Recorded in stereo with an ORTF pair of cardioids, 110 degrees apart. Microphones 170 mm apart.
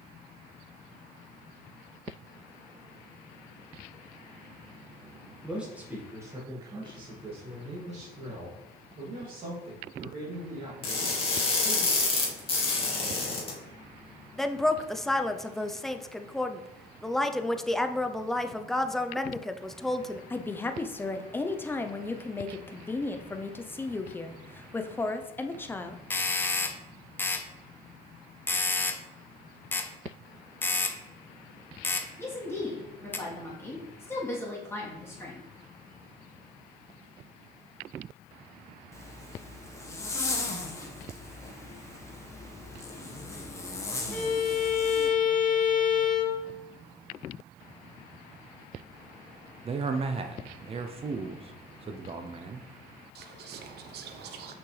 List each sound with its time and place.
5.4 s a man speaking: 5° right, 1.7 m; by 11.8 s 70° right, 3.5 m
10.8 s crushing: 35° left, 2 m
14.4 s a woman speaking: straight ahead, 0.5 m
20.3 s a woman speaking: 10° left, 0.7 m
26.1 s a doorbell: 10° left, 0.7 m
32.2 s a woman speaking: 15° left, 3 m
38.9 s a zipper: 15° left, 1.3 m
44.1 s a violin: 10° left, 1.5 m
49.6 s a man speaking: 35° right, 0.6 m
53.1 s whispering: 70° right, 0.9 m